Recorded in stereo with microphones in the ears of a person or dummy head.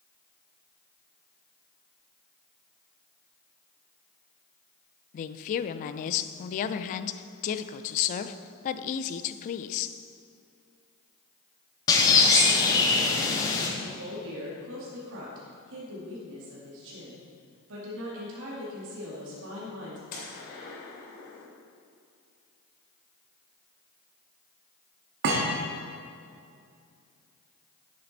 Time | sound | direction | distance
5.1 | a woman speaking | 45° left (ahead or behind) | 0.5 m
11.9 | a bird | 20° left (ahead or behind) | 1.4 m
13.8 | a woman speaking | 75° right (ahead or behind) | 2 m
20.1 | a gunshot | 55° left (ahead or behind) | 2.5 m
25.2 | a thud | 55° right (ahead or behind) | 1.2 m